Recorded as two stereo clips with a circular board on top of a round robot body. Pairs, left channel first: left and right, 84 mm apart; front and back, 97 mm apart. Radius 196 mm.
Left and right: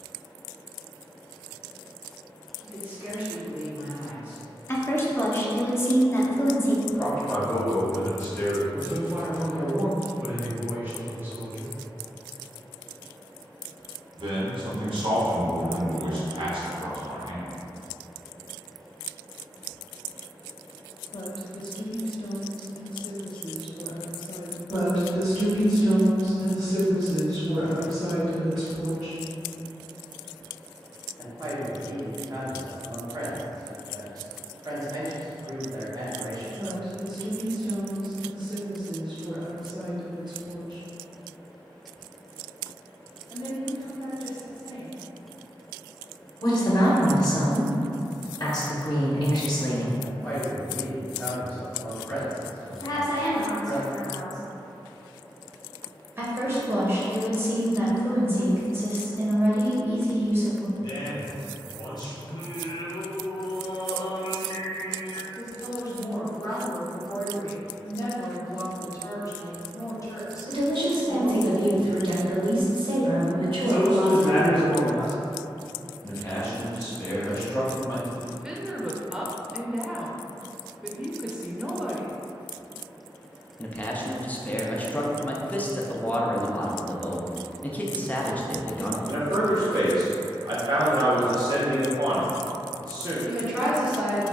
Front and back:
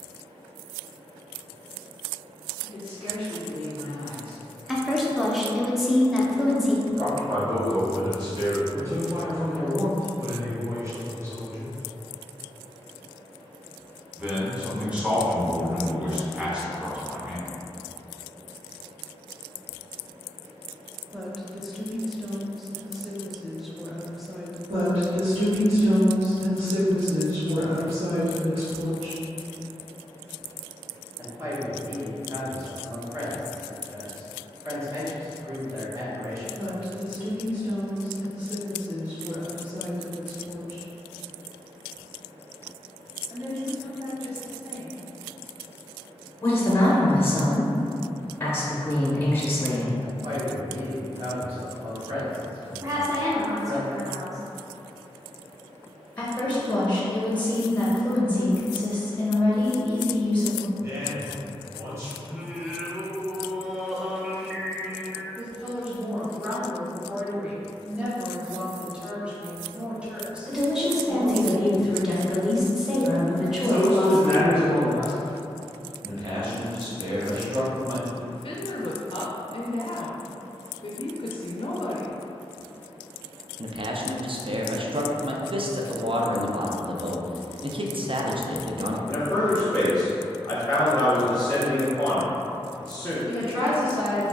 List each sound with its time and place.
2.6 s a man speaking: 160° right, 1.8 m
4.7 s a woman speaking: 95° left, 0.8 m
6.9 s a man speaking: 145° left, 1.4 m
8.7 s a man speaking: 145° right, 0.8 m
14.2 s a man speaking: 100° right, 1.1 m
21.1 s a woman speaking: 90° left, 0.7 m
24.7 s a woman speaking: 175° right, 1.7 m
31.2 s a man speaking: 125° right, 1.3 m
36.6 s a woman speaking: 105° right, 1.5 m
43.3 s a woman speaking: 130° left, 1.1 m
46.4 s a woman speaking: 60° left, 0.8 m
50.0 s a man speaking: 155° left, 1.6 m
52.8 s a woman speaking: 130° left, 0.6 m
56.2 s a woman speaking: 60° right, 1.0 m
60.8 s a man speaking: 120° left, 0.9 m
62.2 s singing: 95° left, 0.7 m
65.4 s a woman speaking: 105° left, 1.1 m
70.5 s a woman speaking: 95° right, 1.2 m
73.7 s a man speaking: 165° left, 1.1 m
76.0 s a man speaking: 145° left, 1.3 m
78.3 s a woman speaking: 10° right, 0.6 m
83.6 s a man speaking: 160° left, 0.6 m
89.1 s a man speaking: 80° right, 1.0 m
93.3 s a woman speaking: 170° right, 1.8 m